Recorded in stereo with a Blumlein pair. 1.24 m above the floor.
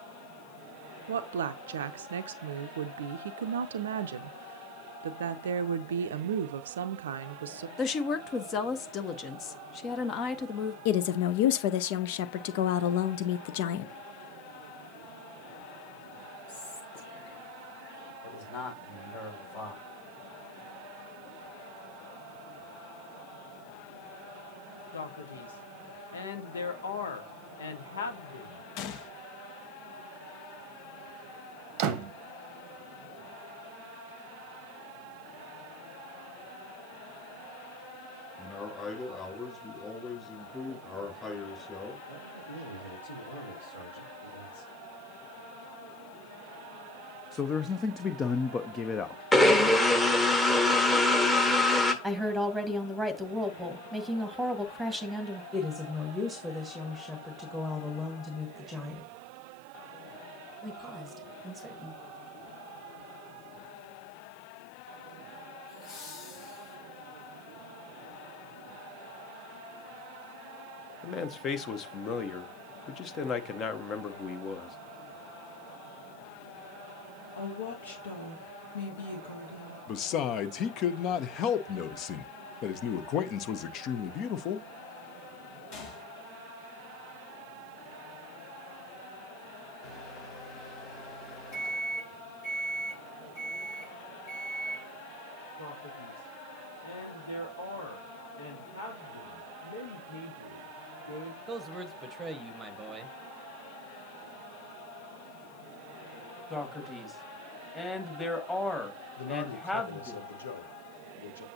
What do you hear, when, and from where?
1.1 s a woman speaking: 65° right, 0.5 m
7.8 s a woman speaking: 30° left, 0.9 m
10.8 s a woman speaking: 50° left, 0.5 m
16.5 s whispering: 60° left, 6.5 m
18.2 s a man speaking: 50° left, 5 m
24.9 s a man speaking: 70° left, 1.1 m
28.8 s a gunshot: 40° left, 0.7 m
31.8 s a door slam: 40° right, 0.8 m
38.4 s a man speaking: 15° left, 4.5 m
42.1 s a man speaking: 70° left, 3 m
47.3 s a man speaking: 20° left, 0.6 m
49.3 s a blender: 10° left, 1.3 m
52.0 s a woman speaking: straight ahead, 1.6 m
55.5 s a woman speaking: 10° left, 1.7 m
60.6 s a woman speaking: straight ahead, 1.4 m
65.7 s laughter: 40° left, 3.5 m
71.0 s a man speaking: 30° left, 0.9 m
77.3 s a woman speaking: 65° left, 2.5 m
79.9 s a man speaking: 35° left, 0.7 m
85.7 s a gunshot: 45° left, 3.5 m
89.8 s a microwave: 40° left, 4.5 m
95.6 s a man speaking: 70° left, 2.5 m
101.5 s a man speaking: 15° right, 1.0 m
106.5 s a man speaking: 10° left, 2 m
109.2 s a man speaking: 65° left, 1.0 m